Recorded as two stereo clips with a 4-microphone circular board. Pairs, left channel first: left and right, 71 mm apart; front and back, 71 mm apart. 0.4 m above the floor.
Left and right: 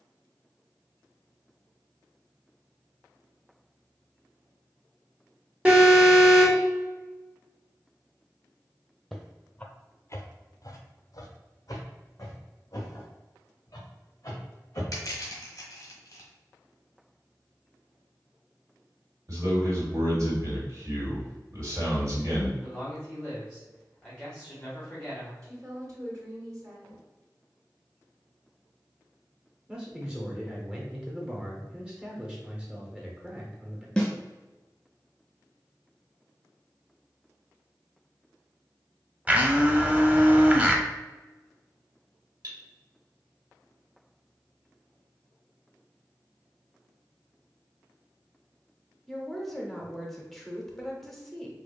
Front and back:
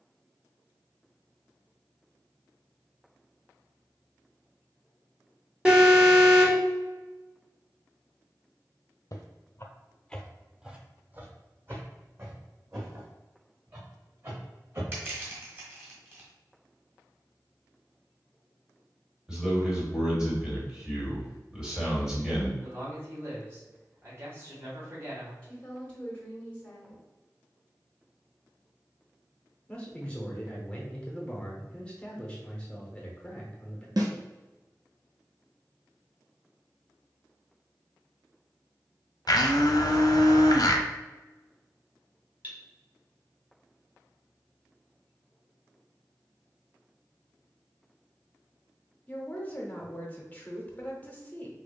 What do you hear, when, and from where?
5.7 s an alarm: 135° right, 1.2 m
9.1 s footsteps: 5° left, 0.6 m; by 14.8 s 140° left, 2.5 m
14.9 s crushing: 125° left, 1.4 m
19.3 s a man speaking: 100° right, 1.8 m
22.6 s a man speaking: 165° left, 1.2 m
25.4 s a woman speaking: 65° right, 1.7 m
29.7 s a man speaking: 40° right, 1.0 m
34.0 s a snare drum: 170° left, 0.9 m
39.3 s a blender: 20° right, 0.5 m
42.4 s cutlery clinking: 115° right, 1.3 m
49.1 s a woman speaking: 10° left, 0.8 m